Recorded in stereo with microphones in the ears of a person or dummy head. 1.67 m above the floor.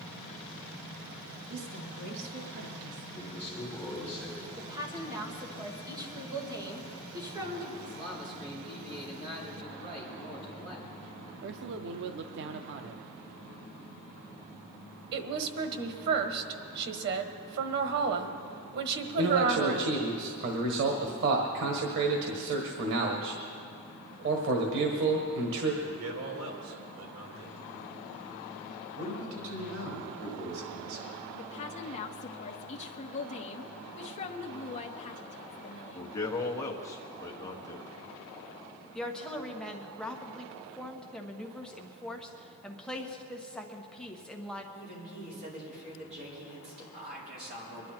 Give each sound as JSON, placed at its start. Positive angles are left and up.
{"t": 1.5, "sound": "a woman speaking", "side_deg": -70, "distance_m": 4.5}
{"t": 3.1, "sound": "a man speaking", "side_deg": -5, "distance_m": 4.5}
{"t": 4.5, "sound": "a woman speaking", "side_deg": -20, "distance_m": 1.7}
{"t": 7.8, "sound": "a man speaking", "side_deg": -35, "distance_m": 4.5}
{"t": 11.4, "sound": "a man speaking", "side_deg": -65, "distance_m": 0.6}
{"t": 15.1, "sound": "a woman speaking", "side_deg": -55, "distance_m": 1.4}
{"t": 19.2, "sound": "a man speaking", "side_deg": -65, "distance_m": 1.5}
{"t": 25.8, "sound": "a man speaking", "side_deg": -85, "distance_m": 3.0}
{"t": 28.9, "sound": "a man speaking", "side_deg": -80, "distance_m": 5.5}
{"t": 31.4, "sound": "a woman speaking", "side_deg": 35, "distance_m": 1.0}
{"t": 36.0, "sound": "a man speaking", "side_deg": 20, "distance_m": 1.4}
{"t": 39.0, "sound": "a woman speaking", "side_deg": 5, "distance_m": 1.2}
{"t": 44.7, "sound": "a woman speaking", "side_deg": -50, "distance_m": 5.0}
{"t": 46.9, "sound": "a man speaking", "side_deg": -50, "distance_m": 4.5}